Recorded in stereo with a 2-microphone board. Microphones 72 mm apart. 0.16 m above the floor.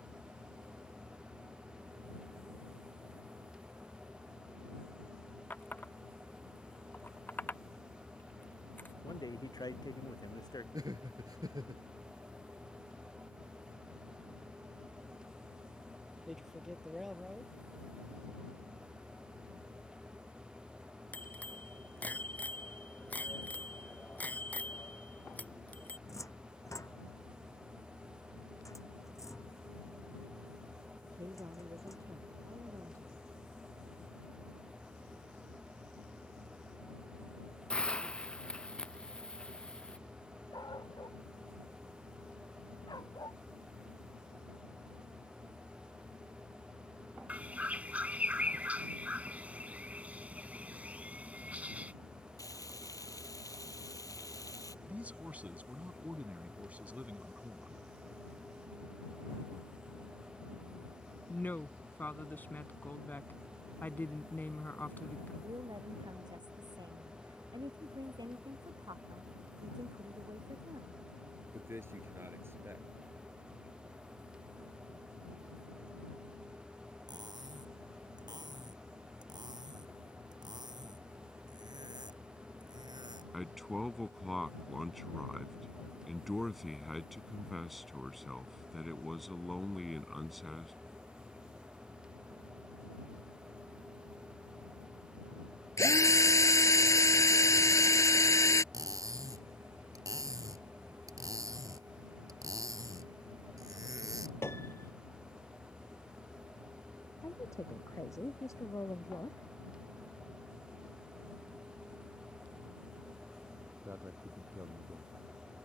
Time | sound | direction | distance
5.5 | a running tap | 25° left (ahead or behind) | ?
9.0 | a man speaking | 70° left (ahead or behind) | ?
10.7 | laughter | 65° right (ahead or behind) | ?
16.3 | a man speaking | 5° right (ahead or behind) | ?
21.1 | a bicycle bell | 20° left (ahead or behind) | ?
26.1 | a cupboard door | 45° left (ahead or behind) | ?
31.0 | a woman speaking | 50° right (ahead or behind) | ?
37.7 | a hiss | 15° left (ahead or behind) | ?
40.5 | a dog barking | 70° left (ahead or behind) | ?
47.3 | a bird | 20° right (ahead or behind) | ?
52.4 | frying | 55° left (ahead or behind) | ?
54.9 | a man speaking | 20° right (ahead or behind) | ?
61.3 | a woman speaking | 25° left (ahead or behind) | ?
65.4 | a woman speaking | 75° right (ahead or behind) | ?
71.5 | a man speaking | 35° right (ahead or behind) | ?
77.1 | cutlery clinking | 75° right (ahead or behind) | ?
83.3 | a man speaking | centre (ahead or behind) | ?
95.8 | a drill | 45° left (ahead or behind) | ?
98.7 | cutlery clinking | 55° right (ahead or behind) | ?
104.4 | a piano | 35° left (ahead or behind) | ?
107.2 | a woman speaking | 45° left (ahead or behind) | ?
113.8 | a man speaking | 30° right (ahead or behind) | ?